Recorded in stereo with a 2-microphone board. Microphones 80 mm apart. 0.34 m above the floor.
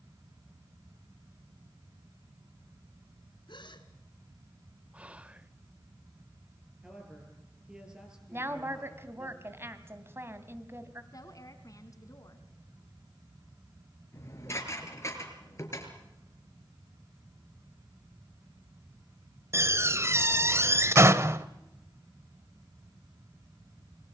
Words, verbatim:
However, he has asked you Now Margaret could work and act and plan in good earth. So Eric ran to the door.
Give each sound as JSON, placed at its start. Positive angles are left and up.
{"t": 3.5, "sound": "a gasp", "side_deg": 75, "distance_m": 1.9}
{"t": 4.9, "sound": "whispering", "side_deg": -20, "distance_m": 0.8}
{"t": 6.8, "sound": "a man speaking", "side_deg": -10, "distance_m": 8.0}
{"t": 8.3, "sound": "a woman speaking", "side_deg": -30, "distance_m": 2.5}
{"t": 11.1, "sound": "a woman speaking", "side_deg": 45, "distance_m": 3.5}
{"t": 14.1, "sound": "dishes clattering", "side_deg": 35, "distance_m": 4.5}
{"t": 19.5, "sound": "a door slam", "side_deg": -35, "distance_m": 1.0}